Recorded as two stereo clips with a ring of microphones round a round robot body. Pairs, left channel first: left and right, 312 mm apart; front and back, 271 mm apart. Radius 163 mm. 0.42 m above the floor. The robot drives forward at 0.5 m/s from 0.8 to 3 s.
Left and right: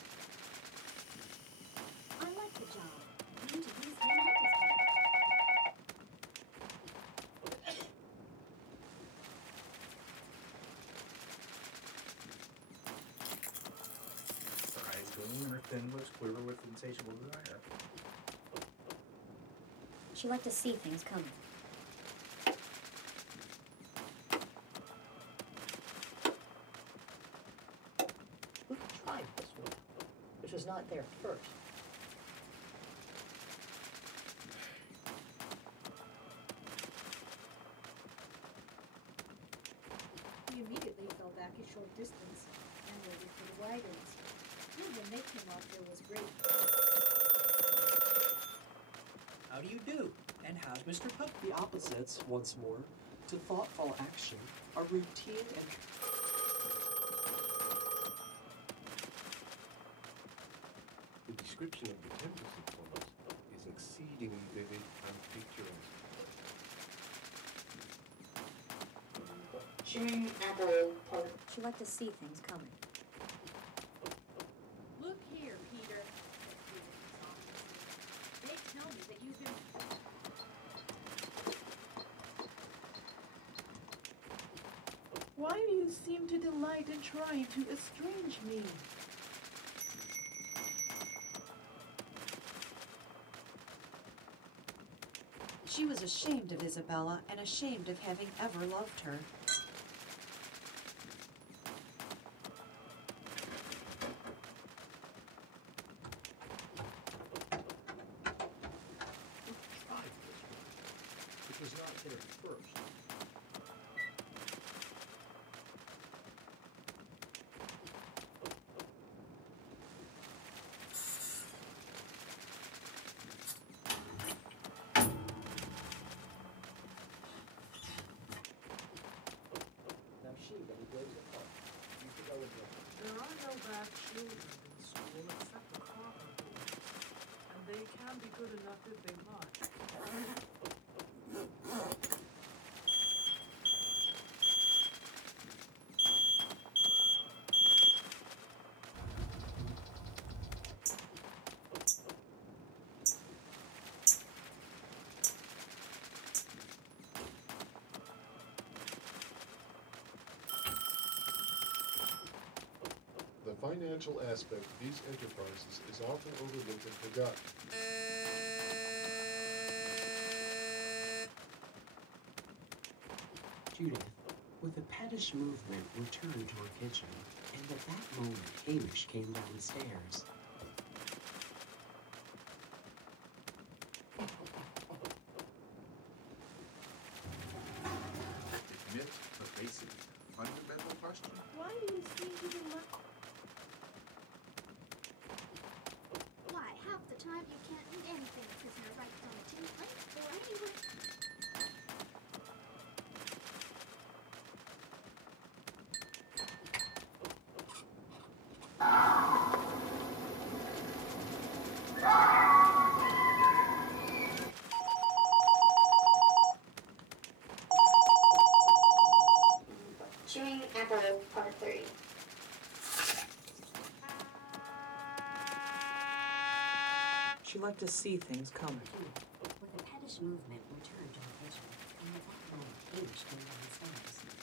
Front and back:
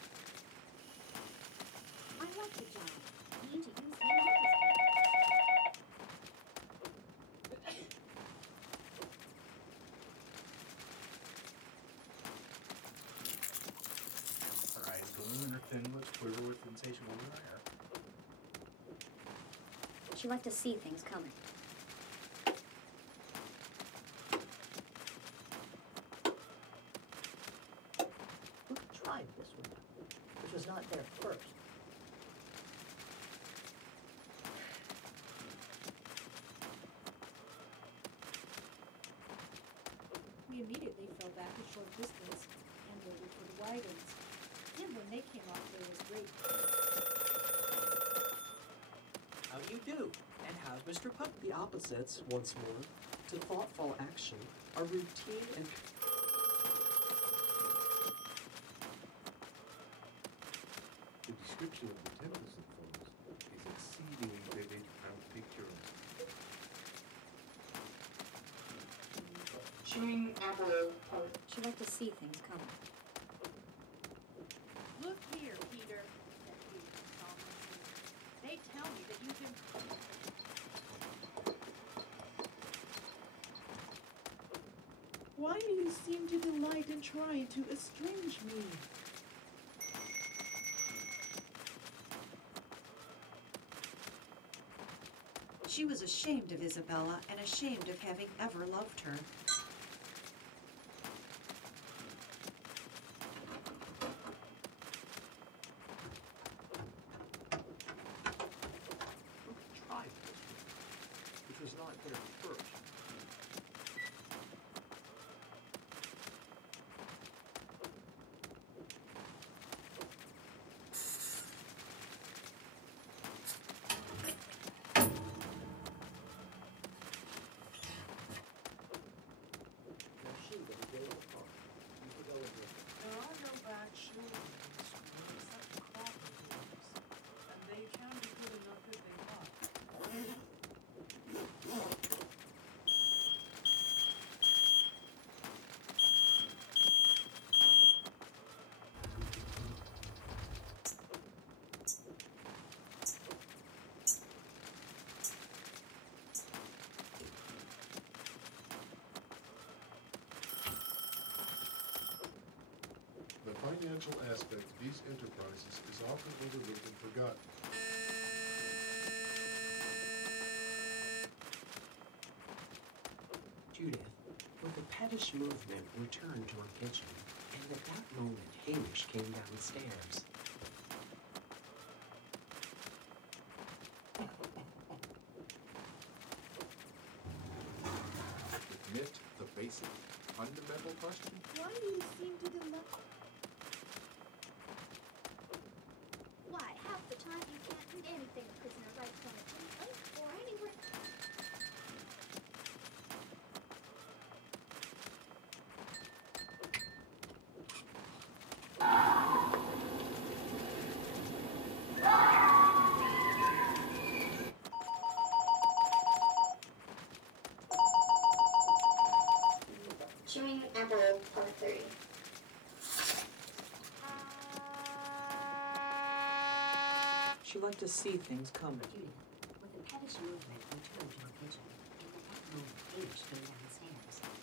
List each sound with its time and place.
2.2 s a woman speaking: 75° right, 0.8 m; by 5.0 s 125° right, 0.9 m
4.0 s a doorbell: 25° left, 1.4 m
7.5 s a sneeze: 105° right, 0.8 m
12.8 s chewing: 25° left, 0.5 m
14.8 s a man speaking: 170° right, 1.8 m
20.1 s a woman speaking: 80° right, 0.7 m
22.5 s chopping: 120° right, 1.4 m
28.7 s a man speaking: straight behind, 1.9 m
34.5 s whispering: 165° right, 1.9 m
40.5 s a woman speaking: 130° left, 1.5 m
46.4 s a phone ringing: 95° right, 0.6 m
49.5 s a man speaking: 90° right, 0.8 m
51.4 s a man speaking: 35° right, 0.9 m
56.0 s a phone ringing: straight behind, 1.6 m
61.3 s a man speaking: 150° right, 1.0 m
66.2 s a cowbell: 80° right, 0.7 m
69.2 s chewing: 175° right, 1.5 m
71.5 s a woman speaking: 155° left, 0.7 m
75.0 s a woman speaking: 80° left, 0.9 m
79.7 s keys jangling: 120° left, 1.0 m
85.4 s a woman speaking: 10° right, 0.8 m
89.8 s a bell: 150° right, 1.1 m
95.7 s a woman speaking: 25° left, 0.9 m
99.5 s a clink: 150° right, 0.7 m
103.3 s a rattle: 145° left, 1.3 m
106.0 s running footsteps: 105° right, 1.0 m; by 109.2 s 135° left, 1.3 m
109.5 s a man speaking: 75° left, 1.0 m
114.0 s a flute: 150° left, 1.1 m
120.9 s a hiss: 130° left, 1.4 m
123.9 s a door slam: 125° left, 1.0 m
130.2 s a man speaking: 170° right, 1.7 m
132.9 s a woman speaking: 170° right, 2 m
139.6 s a zipper: 15° right, 0.5 m
142.9 s an alarm: 10° right, 0.7 m
148.9 s a bird: 155° left, 1.8 m
150.8 s hammering: 100° right, 0.8 m
157.2 s a drawer: 175° right, 1.3 m
160.5 s a phone ringing: 115° right, 0.6 m
163.4 s a man speaking: 175° left, 1.9 m
167.7 s a buzzer: straight behind, 1.9 m
173.7 s a woman speaking: 165° left, 1.4 m
180.6 s writing: straight behind, 1.7 m
184.2 s a cough: 160° right, 1.8 m
187.2 s running footsteps: 155° right, 1.4 m; by 188.6 s 165° left, 1.3 m
188.7 s a man speaking: 115° left, 1.1 m
191.5 s a woman speaking: 175° left, 0.8 m
192.9 s a whoosh: 120° left, 1.1 m
196.5 s a woman speaking: 95° right, 1.4 m
200.8 s a clink: 105° right, 0.7 m
206.7 s a squeak: 175° right, 1.7 m
208.8 s a scream: 150° left, 0.9 m
214.7 s a phone ringing: 90° right, 0.7 m
219.7 s chewing: straight behind, 1.0 m
224.0 s a trumpet: 105° left, 0.7 m
227.4 s a woman speaking: 160° right, 0.8 m
228.9 s a woman speaking: 170° left, 1.9 m